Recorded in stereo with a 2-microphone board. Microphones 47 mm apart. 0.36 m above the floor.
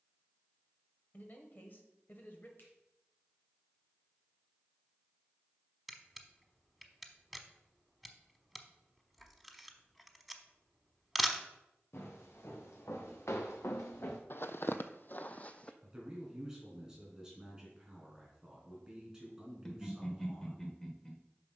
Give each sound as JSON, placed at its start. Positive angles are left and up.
{"t": 1.1, "sound": "a man speaking", "side_deg": 45, "distance_m": 1.6}
{"t": 2.6, "sound": "a finger snap", "side_deg": 45, "distance_m": 3.0}
{"t": 5.9, "sound": "a camera shutter", "side_deg": 0, "distance_m": 1.0}
{"t": 11.9, "sound": "footsteps", "side_deg": 65, "distance_m": 3.0}
{"t": 14.3, "sound": "footsteps", "side_deg": 60, "distance_m": 0.6}
{"t": 15.8, "sound": "a man speaking", "side_deg": -15, "distance_m": 3.0}
{"t": 19.6, "sound": "laughter", "side_deg": 10, "distance_m": 1.4}